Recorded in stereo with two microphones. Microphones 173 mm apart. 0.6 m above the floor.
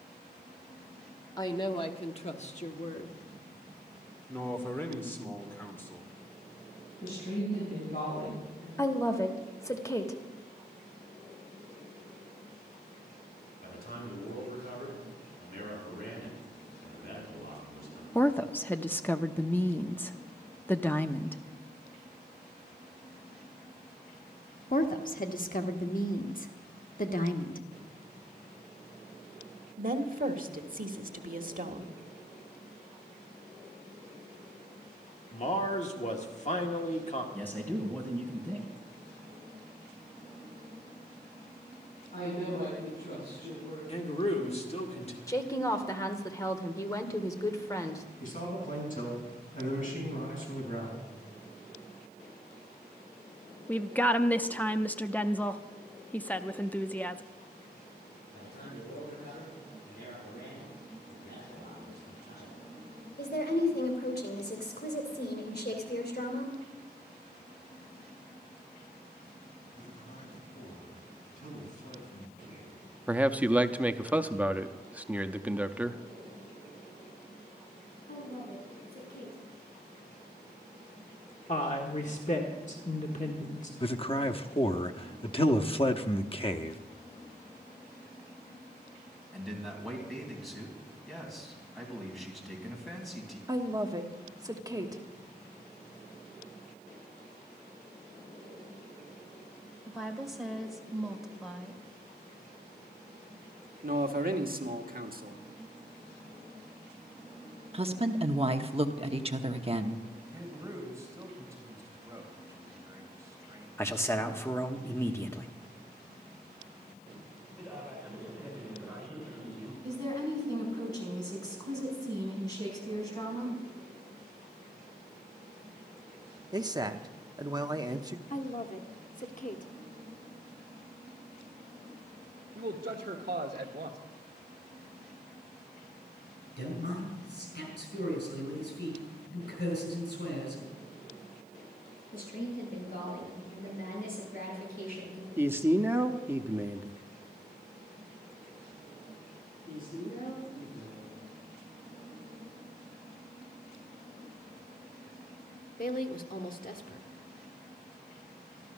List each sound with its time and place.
1.4 s a woman speaking: 25° left (ahead or behind), 1.2 m; by 3.2 s 50° left (ahead or behind), 1.2 m
4.3 s a man speaking: 10° left (ahead or behind), 2.5 m
7.0 s a woman speaking: 55° left (ahead or behind), 5.5 m
8.8 s a woman speaking: 15° left (ahead or behind), 1.2 m
13.6 s a man speaking: 65° left (ahead or behind), 7 m
18.1 s a woman speaking: 10° left (ahead or behind), 0.7 m
24.7 s a woman speaking: 55° left (ahead or behind), 1.1 m
29.8 s a woman speaking: 55° right (ahead or behind), 1.4 m
35.3 s a man speaking: 45° left (ahead or behind), 1.7 m
37.3 s a man speaking: 10° left (ahead or behind), 3.5 m
42.1 s a woman speaking: 50° left (ahead or behind), 6.5 m
43.9 s a man speaking: 40° left (ahead or behind), 2.0 m
45.3 s a woman speaking: 20° left (ahead or behind), 1.5 m
48.2 s a man speaking: 50° left (ahead or behind), 6 m
53.7 s a woman speaking: 10° left (ahead or behind), 0.6 m
58.3 s a man speaking: 65° left (ahead or behind), 8.5 m
63.2 s a woman speaking: 65° left (ahead or behind), 2.5 m
69.8 s a man speaking: 45° left (ahead or behind), 5 m
73.1 s a man speaking: 10° right (ahead or behind), 0.6 m
78.1 s a woman speaking: 60° left (ahead or behind), 8 m
81.5 s a woman speaking: 45° left (ahead or behind), 1.5 m
83.8 s a man speaking: 35° left (ahead or behind), 0.8 m
89.3 s a man speaking: centre (ahead or behind), 3.5 m
93.5 s a woman speaking: 20° right (ahead or behind), 1.4 m
99.8 s a woman speaking: centre (ahead or behind), 1.9 m
103.8 s a man speaking: 55° right (ahead or behind), 1.4 m
107.7 s a woman speaking: 35° right (ahead or behind), 1.0 m
110.3 s a man speaking: 15° right (ahead or behind), 4 m
113.8 s a man speaking: 15° left (ahead or behind), 1.1 m
117.6 s a man speaking: centre (ahead or behind), 6.5 m
119.8 s a woman speaking: 20° left (ahead or behind), 5 m
126.5 s a man speaking: 20° right (ahead or behind), 0.8 m
128.3 s a woman speaking: 50° left (ahead or behind), 1.0 m
132.6 s a man speaking: 55° right (ahead or behind), 1.2 m
136.6 s a man speaking: 85° left, 6 m
142.1 s a woman speaking: 55° left (ahead or behind), 7.5 m
145.4 s a man speaking: 15° right (ahead or behind), 0.7 m
149.7 s a man speaking: 55° left (ahead or behind), 9.5 m
155.8 s a woman speaking: 55° left (ahead or behind), 1.4 m